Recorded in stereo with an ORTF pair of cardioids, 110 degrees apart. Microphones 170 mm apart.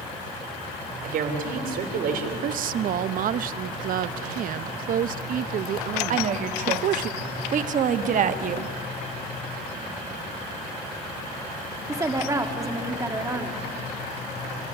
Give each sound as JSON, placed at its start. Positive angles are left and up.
{"t": 1.0, "sound": "a woman speaking", "azimuth_deg": -60, "distance_m": 3.5}
{"t": 2.4, "sound": "a woman speaking", "azimuth_deg": -55, "distance_m": 0.7}
{"t": 6.1, "sound": "a woman speaking", "azimuth_deg": -50, "distance_m": 1.3}
{"t": 11.9, "sound": "a woman speaking", "azimuth_deg": -20, "distance_m": 2.5}